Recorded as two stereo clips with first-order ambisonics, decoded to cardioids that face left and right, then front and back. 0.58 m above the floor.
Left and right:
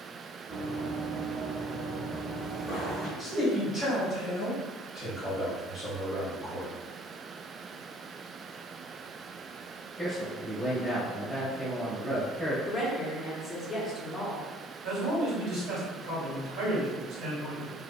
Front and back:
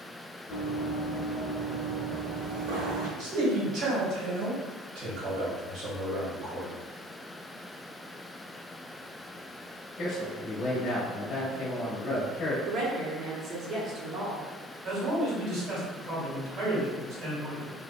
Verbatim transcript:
Sleepy Chinatown, Tim called out from somewhere around the corner. Careful, you'll be laid out when the van came along the road. Harry. The record man says yes to them all. As long as we discuss the problem entirely from the standpoint of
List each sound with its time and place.
0.5 s running footsteps: 25° right, 1.0 m; by 3.1 s straight behind, 1.5 m
3.2 s a man speaking: 160° left, 1.2 m
10.0 s a man speaking: 20° left, 1.0 m
12.7 s a woman speaking: 150° left, 0.8 m
14.8 s a man speaking: 120° right, 1.6 m